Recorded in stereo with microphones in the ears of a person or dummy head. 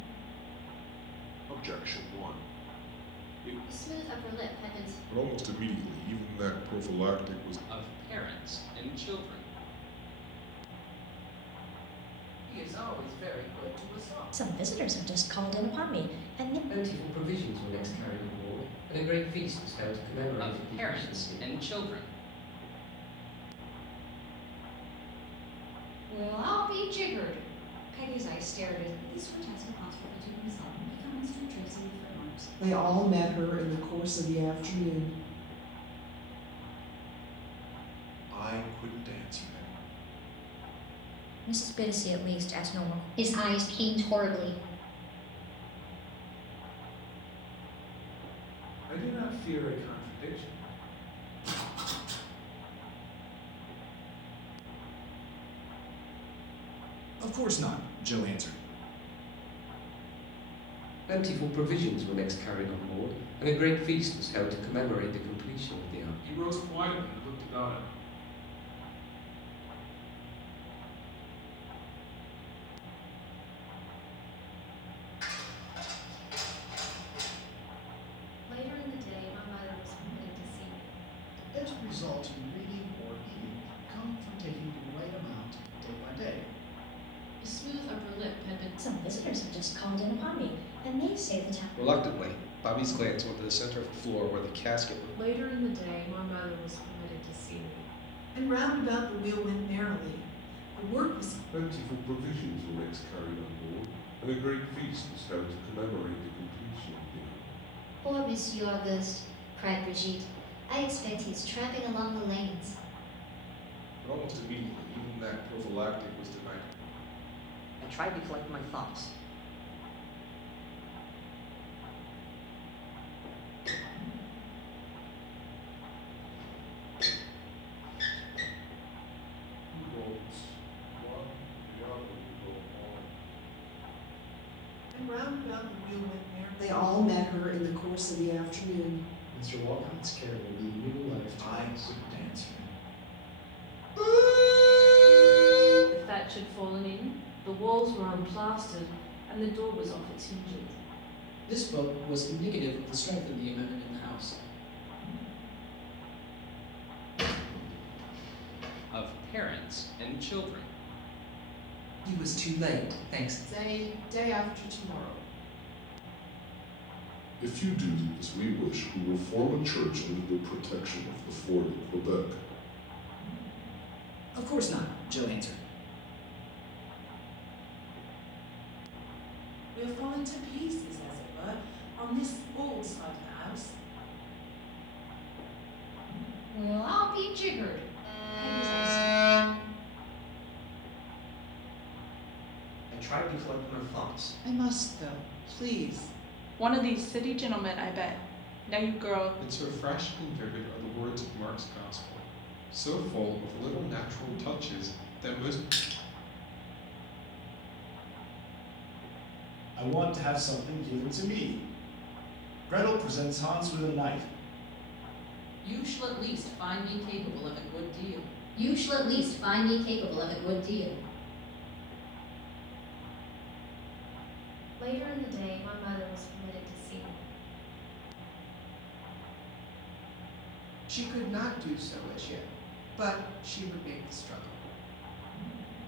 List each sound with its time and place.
1.5 s a man speaking: 10° right (ahead or behind), 0.6 m
3.7 s a woman speaking: 25° left (ahead or behind), 0.8 m
5.1 s a man speaking: 75° right (ahead or behind), 0.5 m
7.7 s a man speaking: 25° right (ahead or behind), 0.7 m
12.5 s a woman speaking: 30° right (ahead or behind), 1.1 m
14.3 s a woman speaking: 60° right (ahead or behind), 0.6 m
16.7 s a man speaking: 70° left (ahead or behind), 1.8 m
20.4 s a man speaking: 5° left (ahead or behind), 0.7 m
26.1 s a woman speaking: 65° right (ahead or behind), 1.3 m
29.0 s a woman speaking: 65° left (ahead or behind), 1.9 m
32.6 s a woman speaking: 30° right (ahead or behind), 0.5 m
38.3 s a man speaking: 65° right (ahead or behind), 1.2 m
41.5 s a woman speaking: 55° left (ahead or behind), 0.5 m
43.2 s a woman speaking: centre (ahead or behind), 0.6 m
48.9 s a man speaking: 75° left (ahead or behind), 1.6 m
51.4 s a zipper: 85° right, 1.1 m
57.2 s a man speaking: 65° right (ahead or behind), 0.6 m
61.1 s a man speaking: 55° left (ahead or behind), 0.9 m
66.2 s a man speaking: 65° right (ahead or behind), 1.2 m
75.2 s a dropped coin: 55° left (ahead or behind), 1.8 m
78.5 s a woman speaking: 75° left (ahead or behind), 2.0 m
81.4 s a man speaking: 55° left (ahead or behind), 1.4 m
87.4 s a woman speaking: 45° right (ahead or behind), 0.9 m
88.8 s a woman speaking: 90° left, 1.7 m
91.8 s a man speaking: 50° left (ahead or behind), 0.6 m
95.2 s a woman speaking: 85° right, 0.8 m
98.3 s a woman speaking: 60° left (ahead or behind), 1.7 m
101.5 s a man speaking: 20° left (ahead or behind), 0.8 m
108.0 s a woman speaking: 30° right (ahead or behind), 1.0 m
114.0 s a man speaking: 75° right (ahead or behind), 1.1 m
117.8 s a man speaking: centre (ahead or behind), 0.6 m
123.7 s a squeak: 60° left (ahead or behind), 1.9 m
129.7 s a man speaking: 70° left (ahead or behind), 1.8 m
134.9 s a woman speaking: 40° right (ahead or behind), 1.0 m
136.6 s a woman speaking: 65° left (ahead or behind), 1.0 m
139.3 s a man speaking: 80° left, 2.0 m
141.4 s a man speaking: 70° left (ahead or behind), 1.3 m
144.0 s a scream: 65° left (ahead or behind), 1.7 m
145.9 s a woman speaking: 5° right (ahead or behind), 0.7 m
151.5 s a man speaking: 70° left (ahead or behind), 1.5 m
157.2 s a sliding door: centre (ahead or behind), 0.8 m
158.9 s a man speaking: 50° left (ahead or behind), 0.5 m
162.1 s a woman speaking: 50° right (ahead or behind), 0.8 m
163.5 s a woman speaking: 65° left (ahead or behind), 1.3 m
167.4 s a man speaking: 80° left, 2.0 m
174.3 s a man speaking: 85° left, 0.9 m
179.7 s a woman speaking: 70° right (ahead or behind), 1.3 m
186.5 s a woman speaking: 70° left (ahead or behind), 1.1 m
188.0 s a violin: 55° left (ahead or behind), 1.9 m
192.9 s a man speaking: 65° left (ahead or behind), 1.7 m
194.4 s a woman speaking: 25° right (ahead or behind), 0.6 m
196.6 s a woman speaking: 5° right (ahead or behind), 0.6 m
199.4 s a man speaking: 65° left (ahead or behind), 0.8 m
205.7 s crushing: 35° left (ahead or behind), 0.5 m
209.8 s a man speaking: 55° right (ahead or behind), 1.4 m
215.6 s a woman speaking: 65° left (ahead or behind), 1.5 m
218.6 s a woman speaking: 75° left (ahead or behind), 1.4 m
224.8 s a woman speaking: 35° right (ahead or behind), 1.0 m
230.9 s a woman speaking: 75° right (ahead or behind), 0.8 m